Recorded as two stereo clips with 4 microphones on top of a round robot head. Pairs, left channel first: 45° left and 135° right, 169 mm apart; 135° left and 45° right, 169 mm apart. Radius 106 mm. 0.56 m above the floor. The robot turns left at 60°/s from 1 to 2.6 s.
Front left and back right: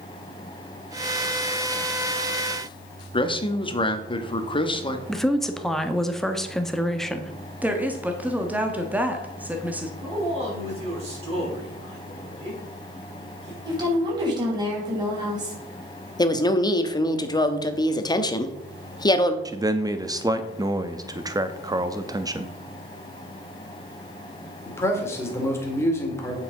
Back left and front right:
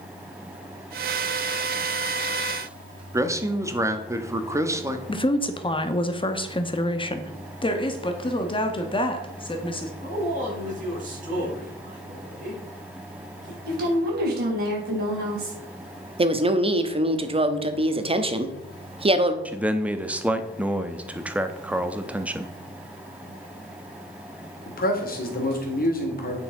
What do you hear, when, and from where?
3.1 s a man speaking: 15° left, 1.0 m
5.1 s a woman speaking: 130° left, 0.9 m
7.6 s a woman speaking: 150° left, 1.3 m
10.0 s a man speaking: 85° right, 6 m
13.7 s a woman speaking: 70° right, 4 m
16.2 s a woman speaking: 10° right, 1.0 m
19.4 s a man speaking: 110° right, 0.6 m
24.6 s a man speaking: 115° left, 2 m